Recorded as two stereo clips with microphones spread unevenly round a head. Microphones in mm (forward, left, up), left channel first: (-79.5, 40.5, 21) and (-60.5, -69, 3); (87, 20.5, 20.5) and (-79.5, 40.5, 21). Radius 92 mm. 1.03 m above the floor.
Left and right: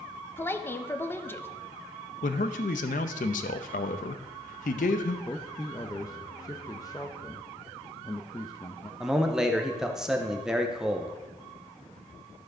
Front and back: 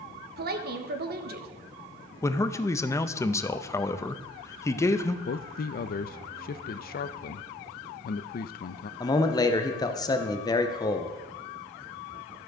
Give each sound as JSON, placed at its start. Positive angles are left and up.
{"t": 0.4, "sound": "a woman speaking", "azimuth_deg": 175, "distance_m": 1.0}
{"t": 2.2, "sound": "a man speaking", "azimuth_deg": 65, "distance_m": 0.6}
{"t": 5.2, "sound": "a man speaking", "azimuth_deg": 30, "distance_m": 0.5}
{"t": 9.0, "sound": "a man speaking", "azimuth_deg": -25, "distance_m": 0.8}